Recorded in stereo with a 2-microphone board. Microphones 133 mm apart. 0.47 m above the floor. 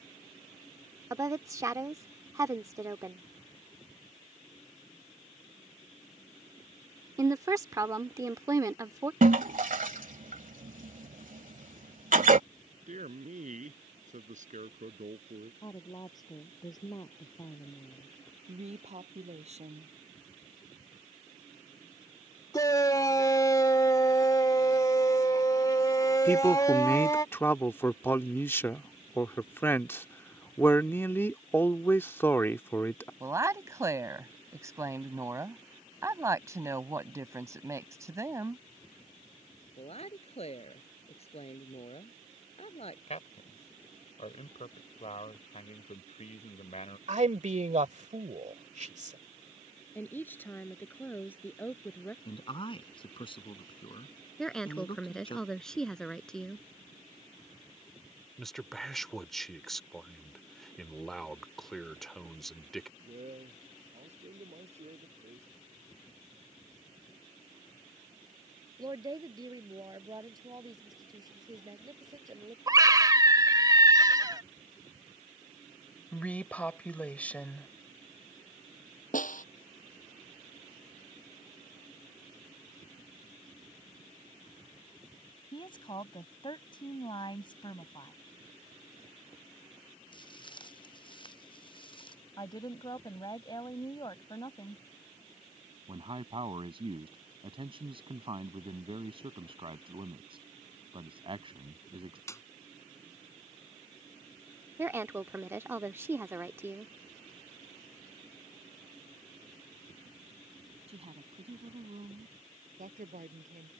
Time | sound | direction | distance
1.1 | a woman speaking | 25° right (ahead or behind) | ?
7.2 | a woman speaking | 25° right (ahead or behind) | ?
9.2 | a toilet flushing | 75° right (ahead or behind) | ?
12.9 | a man speaking | 70° right (ahead or behind) | ?
15.6 | a woman speaking | 30° left (ahead or behind) | ?
18.5 | a woman speaking | 55° right (ahead or behind) | ?
22.5 | a shout | 30° left (ahead or behind) | ?
26.2 | a man speaking | 15° left (ahead or behind) | ?
33.2 | a woman speaking | 25° right (ahead or behind) | ?
39.8 | a woman speaking | 50° left (ahead or behind) | ?
43.1 | a man speaking | 60° left (ahead or behind) | ?
47.1 | a man speaking | 60° right (ahead or behind) | ?
50.0 | a woman speaking | 15° left (ahead or behind) | ?
52.2 | a man speaking | 40° left (ahead or behind) | ?
54.4 | a woman speaking | 5° left (ahead or behind) | ?
58.4 | a man speaking | 5° left (ahead or behind) | ?
63.0 | a man speaking | 55° right (ahead or behind) | ?
68.8 | a woman speaking | 30° right (ahead or behind) | ?
72.7 | a scream | 30° right (ahead or behind) | ?
76.1 | a woman speaking | 10° left (ahead or behind) | ?
79.1 | a snare drum | 80° left | ?
85.5 | a woman speaking | 35° left (ahead or behind) | ?
90.1 | footsteps | 35° left (ahead or behind) | ?
92.4 | a woman speaking | 35° left (ahead or behind) | ?
95.9 | a man speaking | 40° right (ahead or behind) | ?
102.3 | a snare drum | 20° left (ahead or behind) | ?
104.8 | a woman speaking | 15° right (ahead or behind) | ?
110.9 | a woman speaking | 50° right (ahead or behind) | ?
112.8 | a woman speaking | 75° right (ahead or behind) | ?